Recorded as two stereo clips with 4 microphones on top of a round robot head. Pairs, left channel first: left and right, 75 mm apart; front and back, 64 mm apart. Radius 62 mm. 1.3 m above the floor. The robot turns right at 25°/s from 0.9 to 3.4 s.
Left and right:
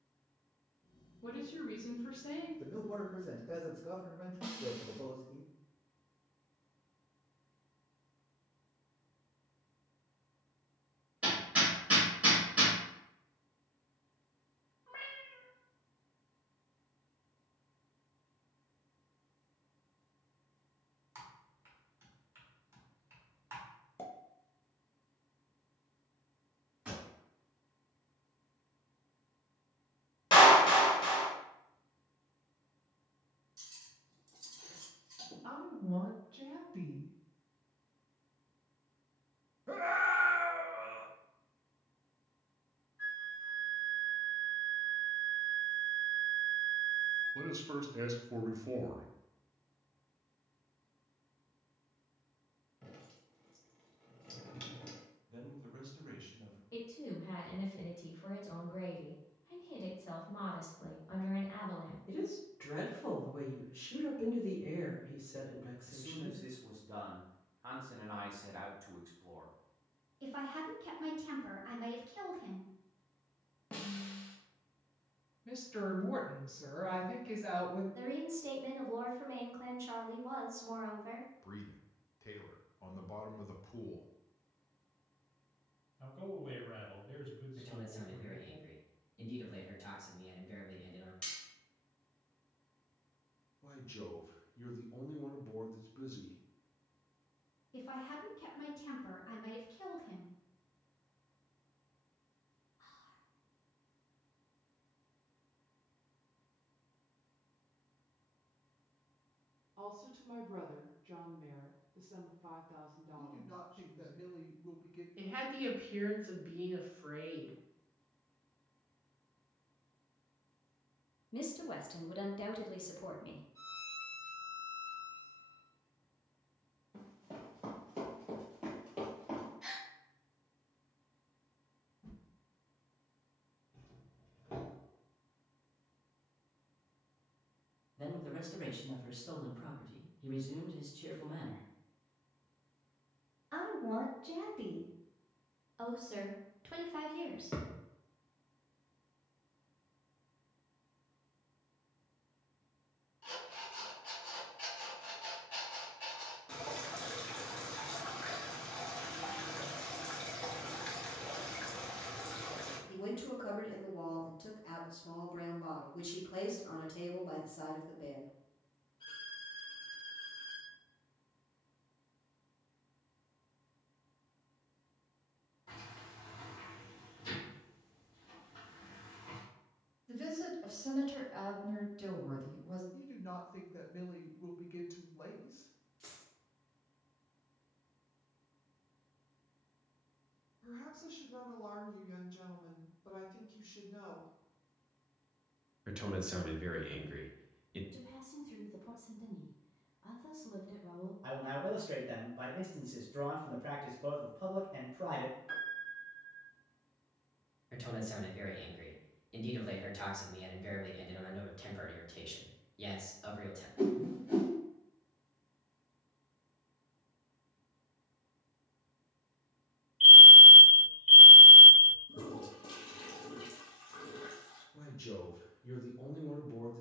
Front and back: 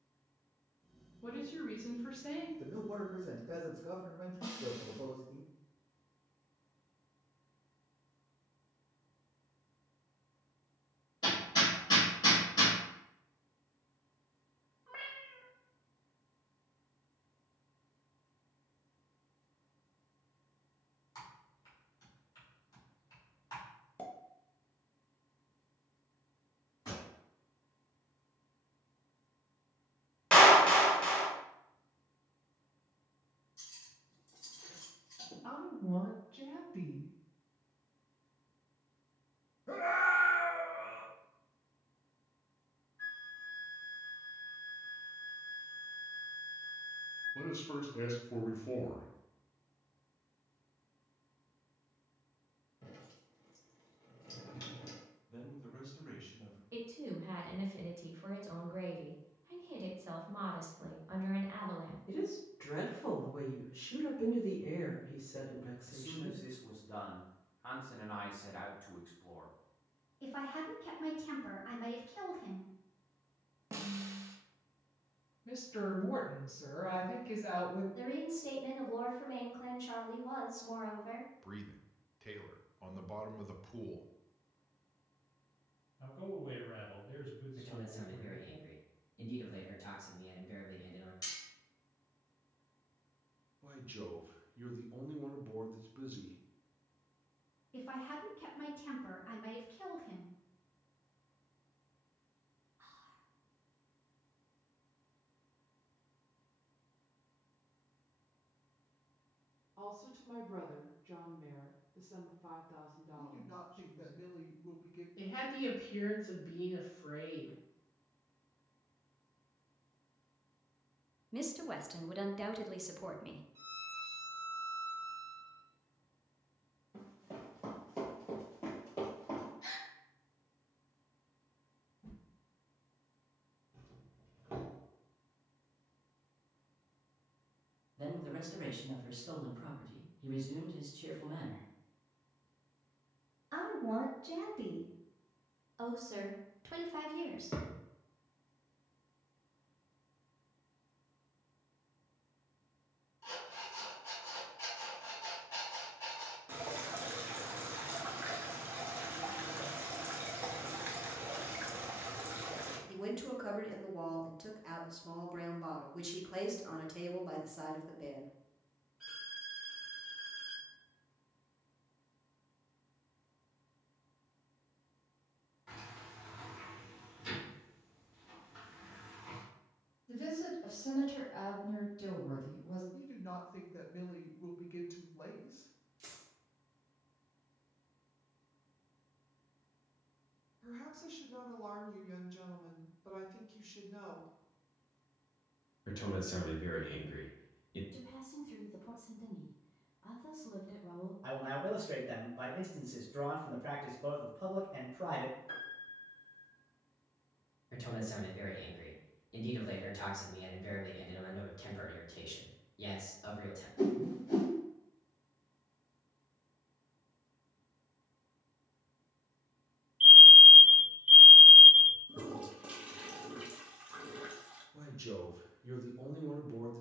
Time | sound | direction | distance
1.2 | a woman speaking | 55° left | 0.6 m
2.6 | a man speaking | 155° left | 0.9 m
4.4 | a snare drum | 15° right | 1.0 m
11.2 | hammering | 20° right | 1.2 m
14.9 | a cat meowing | 100° left | 0.6 m
21.1 | typing on a keyboard | 35° right | 0.9 m
24.0 | a pop | 50° left | 0.6 m
26.9 | a pop | 20° right | 1.5 m
30.3 | a clap | 75° left | 1.0 m
33.6 | cutlery clinking | 65° right | 1.0 m
35.4 | a woman speaking | 105° right | 0.7 m
39.7 | a scream | 35° right | 0.7 m
43.0 | a flute | 35° left | 1.5 m
47.4 | a man speaking | 50° right | 0.5 m
52.8 | dripping | 10° left | 1.4 m
55.3 | a man speaking | 85° right | 0.8 m
56.7 | a woman speaking | 140° left | 0.9 m
62.1 | a woman speaking | 25° left | 1.0 m
65.8 | a man speaking | 55° right | 0.7 m
70.2 | a woman speaking | 65° right | 1.2 m
73.7 | a snare drum | 160° left | 0.5 m
75.5 | a woman speaking | 10° left | 1.4 m
77.9 | a woman speaking | 40° right | 0.9 m
81.4 | a man speaking | 90° left | 0.5 m
86.0 | a man speaking | 10° left | 1.3 m
87.6 | a man speaking | 35° left | 1.1 m
91.2 | cutlery clinking | 15° left | 1.3 m
93.6 | a man speaking | 135° left | 0.6 m
97.7 | a woman speaking | 60° left | 0.6 m
102.8 | whispering | 135° left | 0.8 m
109.8 | a woman speaking | 110° right | 0.5 m
113.2 | a woman speaking | 15° left | 1.4 m
115.2 | a woman speaking | 20° right | 0.9 m
121.3 | a woman speaking | 95° left | 0.5 m
123.5 | a violin | 145° left | 1.0 m
126.9 | running footsteps | 150° right | 1.4 m
129.6 | a gasp | 5° right | 0.7 m
132.0 | a whoosh | 40° left | 1.2 m
133.7 | a doorbell | 145° left | 0.9 m
138.0 | a man speaking | straight behind | 1.0 m
143.5 | a woman speaking | 165° right | 0.8 m
145.8 | a woman speaking | 160° right | 0.6 m
147.5 | a thud | 30° left | 0.6 m
153.2 | an alarm clock | 30° left | 1.2 m
156.5 | dripping | 165° left | 0.6 m
162.9 | a woman speaking | 100° left | 0.8 m
169.0 | a violin | 105° left | 0.8 m
175.7 | a sliding door | 105° left | 1.1 m
180.1 | a woman speaking | 5° right | 1.2 m
182.9 | a woman speaking | 40° left | 0.6 m
186.0 | a dropped coin | 175° left | 0.8 m
190.6 | a woman speaking | 90° left | 1.2 m
195.9 | a man speaking | 10° right | 0.6 m
197.9 | a woman speaking | 40° left | 0.7 m
201.2 | a man speaking | 125° right | 0.6 m
205.5 | a piano | 10° right | 1.0 m
207.7 | a man speaking | 10° left | 1.0 m
213.8 | a whoosh | 20° right | 1.1 m
220.0 | a fire alarm | 150° right | 0.8 m
222.1 | a toilet flushing | 110° left | 0.5 m
224.7 | a man speaking | 145° left | 0.8 m